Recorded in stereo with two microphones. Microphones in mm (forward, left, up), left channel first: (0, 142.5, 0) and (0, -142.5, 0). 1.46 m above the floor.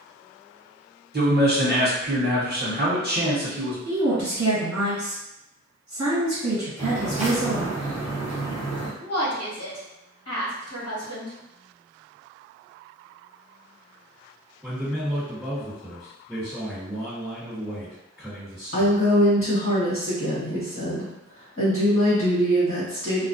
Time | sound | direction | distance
1.1 | a man speaking | 35° right (ahead or behind) | 1.2 m
3.9 | a woman speaking | 70° right (ahead or behind) | 1.3 m
6.8 | footsteps | 5° right (ahead or behind) | 1.9 m
9.0 | a woman speaking | 60° left (ahead or behind) | 1.0 m
14.6 | a man speaking | centre (ahead or behind) | 1.8 m
18.7 | a woman speaking | 45° left (ahead or behind) | 1.3 m